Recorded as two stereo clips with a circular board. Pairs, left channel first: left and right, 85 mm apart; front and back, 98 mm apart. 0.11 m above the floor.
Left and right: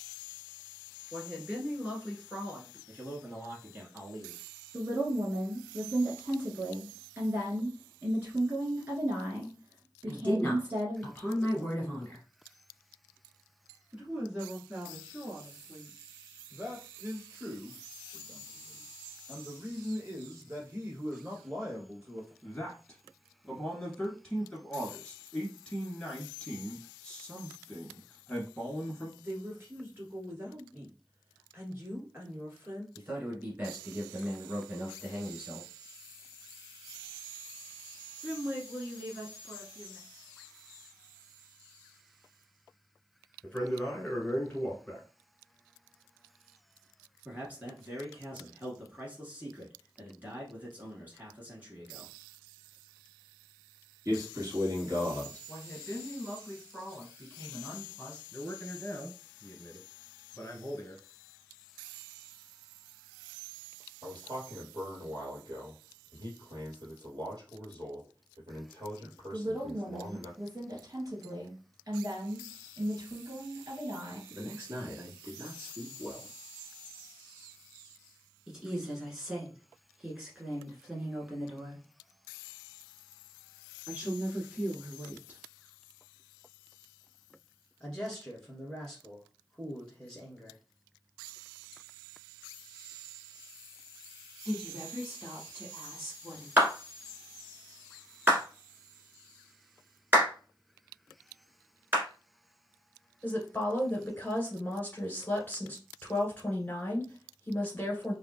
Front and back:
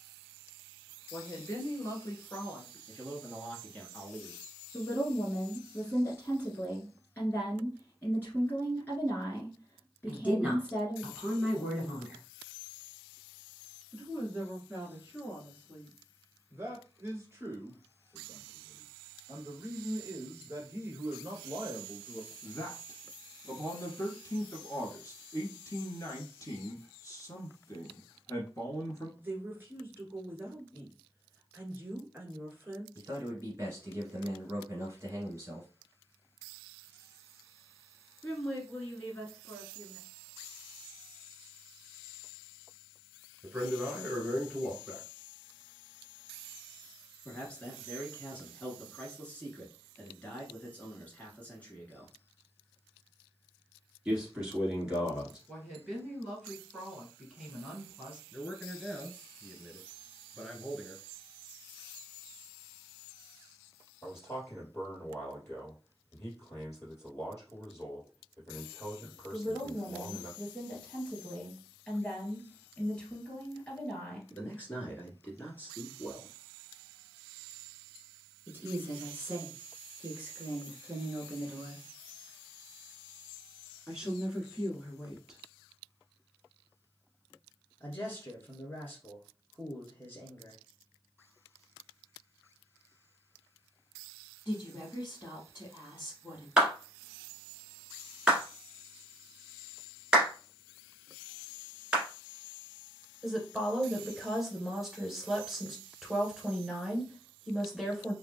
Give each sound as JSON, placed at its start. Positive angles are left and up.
{"t": 1.1, "sound": "a woman speaking", "azimuth_deg": -20, "distance_m": 1.3}
{"t": 2.9, "sound": "a man speaking", "azimuth_deg": -75, "distance_m": 1.1}
{"t": 4.7, "sound": "a woman speaking", "azimuth_deg": -50, "distance_m": 1.3}
{"t": 10.1, "sound": "a woman speaking", "azimuth_deg": 125, "distance_m": 1.6}
{"t": 13.9, "sound": "a woman speaking", "azimuth_deg": -145, "distance_m": 1.2}
{"t": 16.5, "sound": "a man speaking", "azimuth_deg": -135, "distance_m": 1.4}
{"t": 22.4, "sound": "a man speaking", "azimuth_deg": 15, "distance_m": 1.5}
{"t": 29.2, "sound": "a woman speaking", "azimuth_deg": -125, "distance_m": 1.4}
{"t": 33.0, "sound": "a man speaking", "azimuth_deg": -140, "distance_m": 2.0}
{"t": 38.2, "sound": "a woman speaking", "azimuth_deg": -50, "distance_m": 1.1}
{"t": 43.4, "sound": "a man speaking", "azimuth_deg": 130, "distance_m": 1.4}
{"t": 47.2, "sound": "a man speaking", "azimuth_deg": -50, "distance_m": 1.2}
{"t": 54.0, "sound": "a man speaking", "azimuth_deg": -100, "distance_m": 1.3}
{"t": 55.5, "sound": "a woman speaking", "azimuth_deg": 120, "distance_m": 1.6}
{"t": 58.3, "sound": "a man speaking", "azimuth_deg": 85, "distance_m": 1.8}
{"t": 64.0, "sound": "a man speaking", "azimuth_deg": -65, "distance_m": 1.9}
{"t": 69.3, "sound": "a woman speaking", "azimuth_deg": -75, "distance_m": 2.5}
{"t": 74.3, "sound": "a man speaking", "azimuth_deg": -60, "distance_m": 1.7}
{"t": 78.5, "sound": "a woman speaking", "azimuth_deg": -160, "distance_m": 1.1}
{"t": 83.9, "sound": "a woman speaking", "azimuth_deg": -110, "distance_m": 1.3}
{"t": 87.8, "sound": "a man speaking", "azimuth_deg": 20, "distance_m": 1.1}
{"t": 94.5, "sound": "a woman speaking", "azimuth_deg": -25, "distance_m": 1.6}
{"t": 96.6, "sound": "a clap", "azimuth_deg": -110, "distance_m": 1.4}
{"t": 103.2, "sound": "a woman speaking", "azimuth_deg": 100, "distance_m": 1.3}